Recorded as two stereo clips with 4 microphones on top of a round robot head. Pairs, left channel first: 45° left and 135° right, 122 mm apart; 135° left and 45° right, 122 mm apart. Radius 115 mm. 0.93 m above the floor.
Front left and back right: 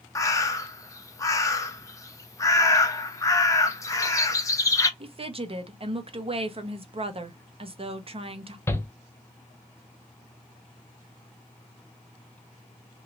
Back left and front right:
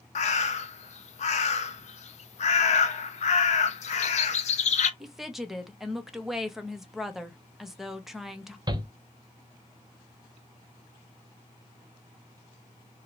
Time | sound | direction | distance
0.1 | a bird | 110° left | 0.7 m
5.0 | a woman speaking | 130° right | 1.0 m
8.7 | a shout | 15° right | 1.0 m